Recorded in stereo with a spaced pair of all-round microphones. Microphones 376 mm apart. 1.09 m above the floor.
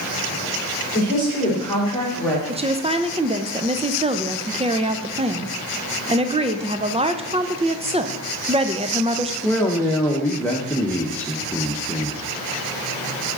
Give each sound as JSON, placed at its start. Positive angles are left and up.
{"t": 0.9, "sound": "a woman speaking", "side_deg": 20, "distance_m": 3.5}
{"t": 2.5, "sound": "a woman speaking", "side_deg": -15, "distance_m": 0.5}
{"t": 9.4, "sound": "a man speaking", "side_deg": 5, "distance_m": 0.7}